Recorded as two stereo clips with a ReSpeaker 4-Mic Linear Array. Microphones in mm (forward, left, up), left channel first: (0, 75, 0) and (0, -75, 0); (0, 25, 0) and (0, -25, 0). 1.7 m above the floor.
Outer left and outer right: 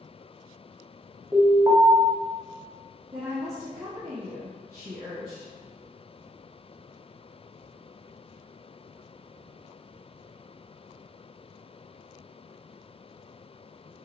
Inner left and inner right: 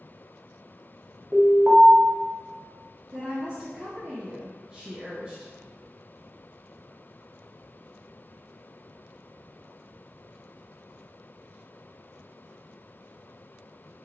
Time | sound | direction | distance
1.3 | an alarm | 20° right (ahead or behind) | 1.1 m
3.1 | a woman speaking | centre (ahead or behind) | 1.5 m